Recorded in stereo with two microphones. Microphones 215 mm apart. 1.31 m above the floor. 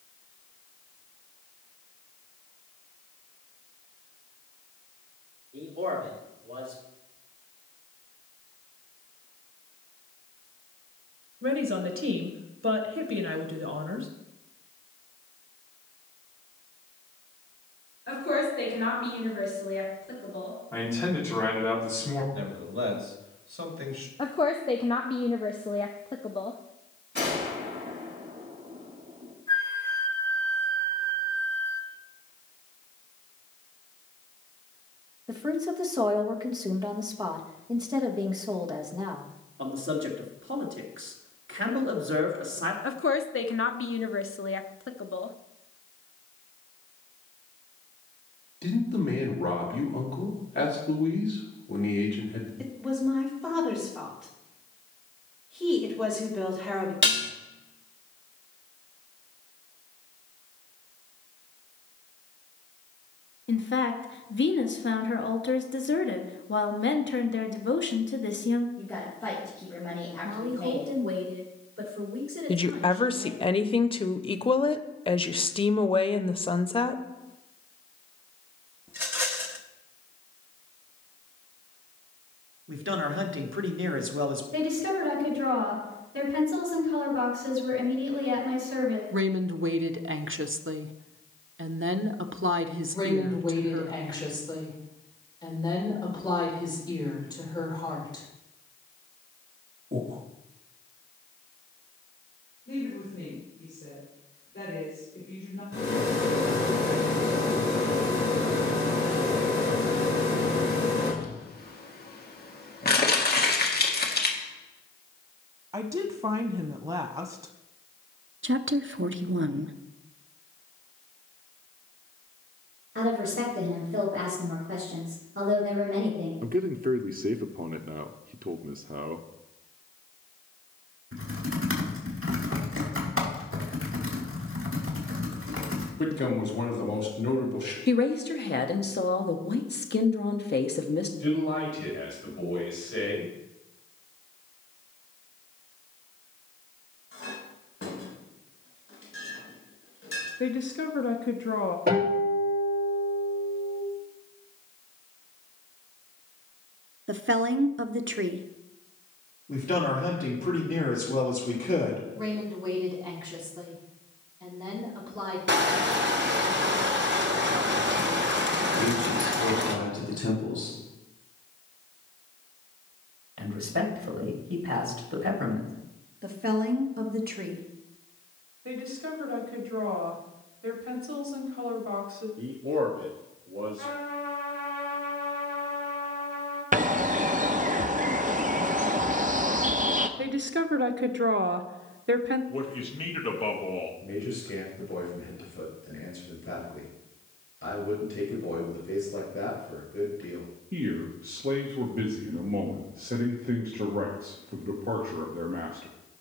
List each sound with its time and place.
5.5 s a man speaking: 65° right (ahead or behind), 4.5 m; by 6.8 s 45° right (ahead or behind), 5 m
11.4 s a woman speaking: 75° right (ahead or behind), 1.7 m
18.1 s a woman speaking: 60° left (ahead or behind), 5.5 m
20.7 s a man speaking: 15° left (ahead or behind), 2.5 m
22.3 s a man speaking: 85° right, 2.5 m
24.2 s a woman speaking: 25° left (ahead or behind), 0.6 m
27.1 s a gunshot: 60° right (ahead or behind), 5 m
29.5 s a flute: 20° left (ahead or behind), 3.5 m
35.3 s a woman speaking: 20° right (ahead or behind), 1.3 m
39.6 s a man speaking: 70° right (ahead or behind), 1.8 m
42.8 s a woman speaking: 80° left, 0.7 m
48.6 s a man speaking: 55° left (ahead or behind), 2.5 m
52.6 s a woman speaking: 5° right (ahead or behind), 3.5 m
57.0 s dishes clattering: 60° right (ahead or behind), 1.4 m
63.5 s a woman speaking: 60° left (ahead or behind), 0.8 m
68.8 s a woman speaking: 15° left (ahead or behind), 2.5 m
70.2 s a woman speaking: 80° right, 3.5 m
72.5 s a woman speaking: 25° left (ahead or behind), 0.5 m
78.9 s a rattle: 10° right (ahead or behind), 1.0 m
82.7 s a man speaking: 70° right (ahead or behind), 1.2 m
84.5 s a woman speaking: 80° right, 4.5 m
89.1 s a woman speaking: 70° right (ahead or behind), 0.6 m
92.9 s a woman speaking: 20° left (ahead or behind), 4.5 m
99.9 s breathing: 50° right (ahead or behind), 2.5 m
102.7 s a woman speaking: 60° left (ahead or behind), 5.5 m
105.7 s a rattle: 85° left, 4.5 m
111.2 s crumpling: 50° left (ahead or behind), 1.3 m
115.7 s a woman speaking: 25° right (ahead or behind), 0.7 m
118.4 s a woman speaking: 70° right (ahead or behind), 0.5 m
123.0 s a woman speaking: 70° right (ahead or behind), 2.5 m
126.4 s a man speaking: 45° right (ahead or behind), 0.5 m
131.1 s typing on a keyboard: 80° right, 1.8 m
136.0 s a man speaking: 55° left (ahead or behind), 1.9 m
137.9 s a woman speaking: 50° left (ahead or behind), 1.0 m
141.2 s a man speaking: 75° left (ahead or behind), 5.5 m
147.1 s a clink: 80° left, 3.5 m
150.4 s a woman speaking: 60° left (ahead or behind), 0.7 m
151.9 s a guitar: 50° right (ahead or behind), 6 m
157.1 s a woman speaking: 65° right (ahead or behind), 0.5 m
159.5 s a man speaking: 40° left (ahead or behind), 3.5 m
162.2 s a woman speaking: 20° right (ahead or behind), 3 m
165.5 s crushing: 60° right (ahead or behind), 1.0 m
168.8 s a man speaking: 90° left, 5.5 m
173.4 s a man speaking: 90° right, 2.5 m
176.2 s a woman speaking: 45° right (ahead or behind), 1.4 m
178.7 s a woman speaking: 85° right, 2.5 m
182.4 s a man speaking: 70° right (ahead or behind), 1.2 m
183.8 s a trumpet: 60° left (ahead or behind), 5.5 m
186.7 s a bird: 40° right (ahead or behind), 0.5 m
190.2 s a woman speaking: 60° right (ahead or behind), 0.6 m
192.5 s a man speaking: 25° left (ahead or behind), 1.5 m
194.0 s a man speaking: 85° left, 6 m
200.7 s a man speaking: 45° right (ahead or behind), 1.1 m